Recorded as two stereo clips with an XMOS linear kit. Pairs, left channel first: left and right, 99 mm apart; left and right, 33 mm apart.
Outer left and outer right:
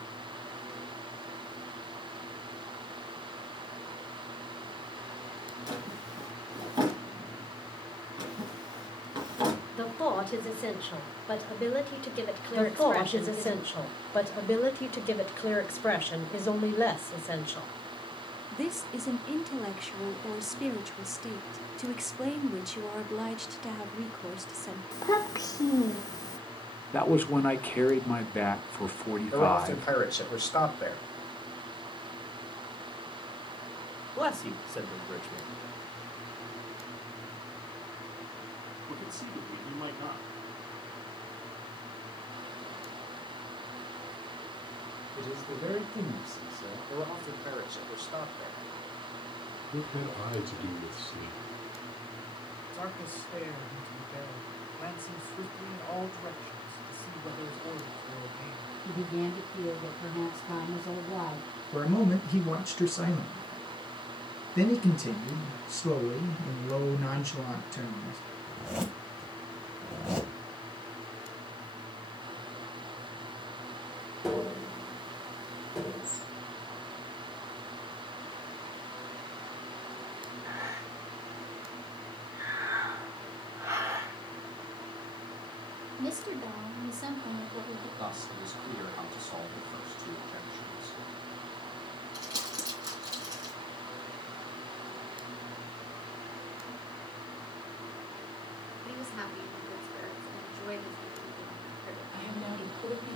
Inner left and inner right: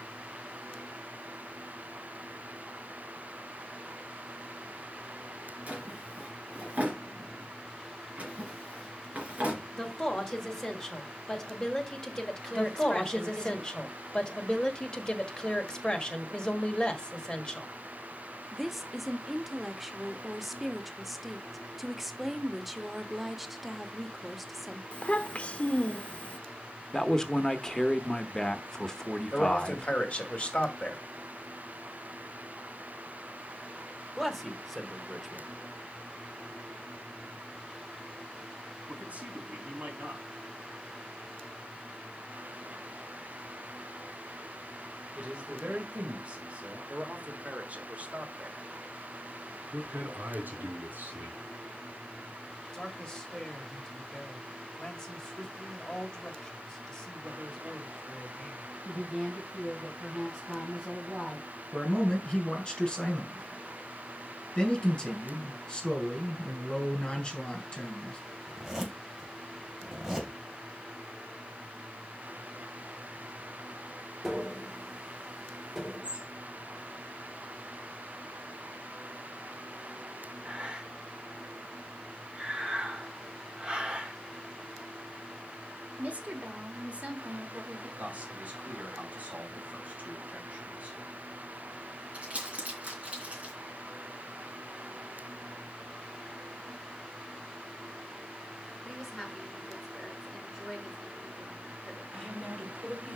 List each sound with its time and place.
5.7 s a drawer: 45° right (ahead or behind), 3 m
9.7 s a woman speaking: 15° left (ahead or behind), 1.9 m
12.5 s a woman speaking: 25° left (ahead or behind), 1.4 m
18.5 s a woman speaking: 5° right (ahead or behind), 0.7 m
24.9 s a child speaking: 40° left (ahead or behind), 0.7 m
26.9 s a man speaking: 20° left (ahead or behind), 0.9 m
29.3 s a man speaking: 40° left (ahead or behind), 1.5 m
34.2 s a man speaking: 5° left (ahead or behind), 1.4 m
38.9 s a man speaking: 45° right (ahead or behind), 3.5 m
45.1 s a man speaking: 35° right (ahead or behind), 2 m
46.9 s a man speaking: 45° right (ahead or behind), 1.5 m
49.7 s a man speaking: 75° right (ahead or behind), 3 m
52.7 s a man speaking: 20° left (ahead or behind), 2 m
58.9 s a woman speaking: 10° right (ahead or behind), 2.5 m
61.7 s a man speaking: 25° left (ahead or behind), 4 m
68.5 s a zipper: 10° right (ahead or behind), 3 m
74.2 s tapping: 5° right (ahead or behind), 1.5 m
76.0 s a bird: 35° right (ahead or behind), 4 m
80.5 s breathing: 30° right (ahead or behind), 1.5 m
86.0 s a woman speaking: 45° right (ahead or behind), 1.8 m
88.0 s a man speaking: 45° right (ahead or behind), 3.5 m
92.1 s crumpling: 40° right (ahead or behind), 3 m
98.8 s a woman speaking: 5° right (ahead or behind), 4.5 m
102.1 s a woman speaking: 10° left (ahead or behind), 4 m